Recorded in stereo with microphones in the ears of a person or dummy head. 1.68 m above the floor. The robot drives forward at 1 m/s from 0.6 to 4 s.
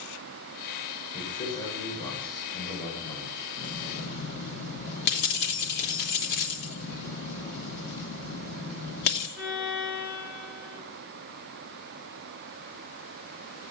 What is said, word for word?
Is this every month in the weather month?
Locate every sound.
1.1 s a man speaking: 30° left (ahead or behind), 7.5 m; by 3.5 s 25° left (ahead or behind), 9.5 m
3.6 s keys jangling: 55° left (ahead or behind), 3 m; by 9.3 s 60° left (ahead or behind), 3 m
9.4 s a violin: 5° left (ahead or behind), 5 m